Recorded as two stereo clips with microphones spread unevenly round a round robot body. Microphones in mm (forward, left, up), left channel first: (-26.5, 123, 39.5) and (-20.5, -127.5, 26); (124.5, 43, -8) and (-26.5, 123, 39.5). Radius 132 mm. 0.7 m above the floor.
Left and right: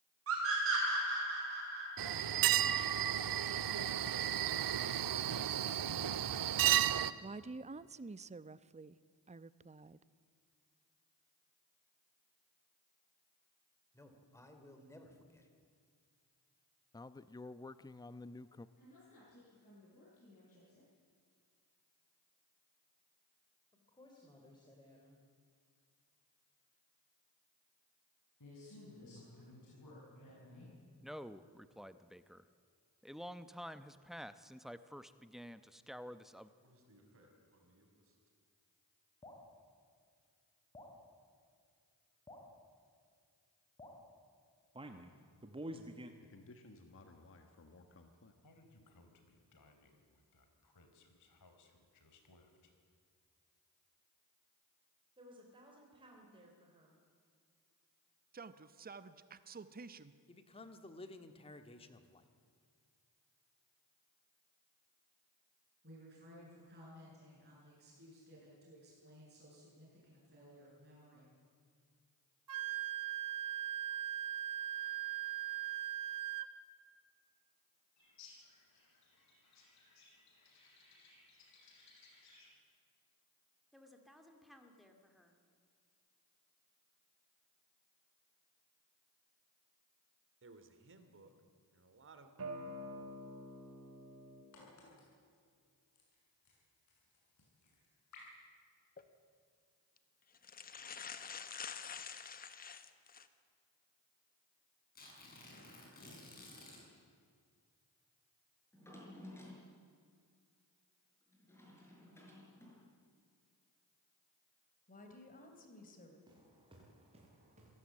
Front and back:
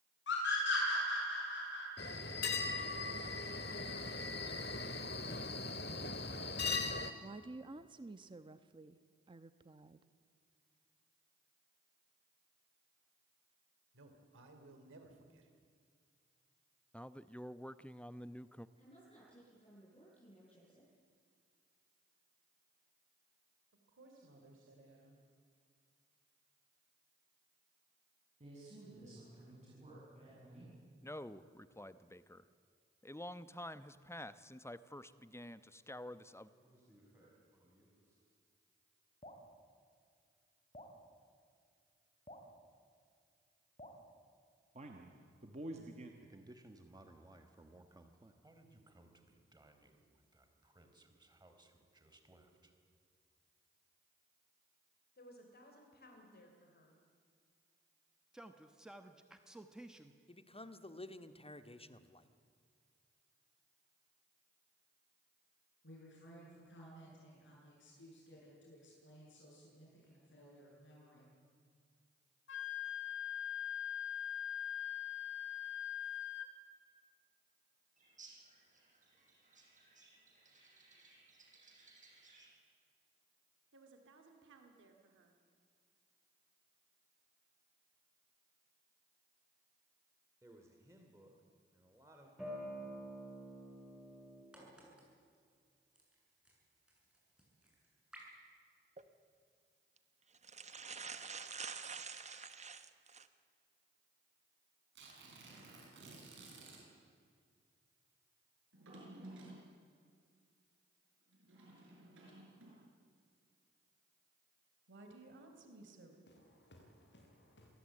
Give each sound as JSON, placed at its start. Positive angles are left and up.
{"t": 0.3, "sound": "a scream", "azimuth_deg": -50, "distance_m": 7.5}
{"t": 2.0, "sound": "a bell", "azimuth_deg": -85, "distance_m": 0.7}
{"t": 7.2, "sound": "a woman speaking", "azimuth_deg": -135, "distance_m": 0.6}
{"t": 13.9, "sound": "a man speaking", "azimuth_deg": 170, "distance_m": 3.0}
{"t": 16.9, "sound": "a man speaking", "azimuth_deg": 20, "distance_m": 0.5}
{"t": 18.8, "sound": "a woman speaking", "azimuth_deg": 25, "distance_m": 9.5}
{"t": 23.7, "sound": "a woman speaking", "azimuth_deg": 165, "distance_m": 3.0}
{"t": 28.4, "sound": "a man speaking", "azimuth_deg": 100, "distance_m": 7.0}
{"t": 31.0, "sound": "a man speaking", "azimuth_deg": -5, "distance_m": 0.7}
{"t": 36.6, "sound": "a man speaking", "azimuth_deg": -125, "distance_m": 5.5}
{"t": 39.2, "sound": "dripping", "azimuth_deg": 20, "distance_m": 4.0}
{"t": 44.8, "sound": "a man speaking", "azimuth_deg": -145, "distance_m": 1.3}
{"t": 46.2, "sound": "a man speaking", "azimuth_deg": 75, "distance_m": 1.6}
{"t": 48.4, "sound": "a man speaking", "azimuth_deg": 85, "distance_m": 4.0}
{"t": 55.2, "sound": "a woman speaking", "azimuth_deg": -20, "distance_m": 3.5}
{"t": 58.3, "sound": "a man speaking", "azimuth_deg": -105, "distance_m": 0.8}
{"t": 60.3, "sound": "a man speaking", "azimuth_deg": 20, "distance_m": 1.5}
{"t": 65.8, "sound": "a woman speaking", "azimuth_deg": -35, "distance_m": 8.0}
{"t": 72.5, "sound": "a flute", "azimuth_deg": -70, "distance_m": 1.0}
{"t": 78.0, "sound": "a bird", "azimuth_deg": 110, "distance_m": 5.5}
{"t": 83.7, "sound": "a woman speaking", "azimuth_deg": 180, "distance_m": 2.5}
{"t": 90.4, "sound": "a man speaking", "azimuth_deg": -125, "distance_m": 2.5}
{"t": 92.4, "sound": "a guitar", "azimuth_deg": -115, "distance_m": 3.5}
{"t": 94.5, "sound": "a crack", "azimuth_deg": 65, "distance_m": 8.0}
{"t": 99.0, "sound": "crumpling", "azimuth_deg": 110, "distance_m": 1.2}
{"t": 105.0, "sound": "tearing paper", "azimuth_deg": 145, "distance_m": 7.5}
{"t": 108.7, "sound": "a drawer", "azimuth_deg": 170, "distance_m": 6.0}
{"t": 114.9, "sound": "a woman speaking", "azimuth_deg": 150, "distance_m": 3.5}
{"t": 116.3, "sound": "footsteps", "azimuth_deg": -15, "distance_m": 6.0}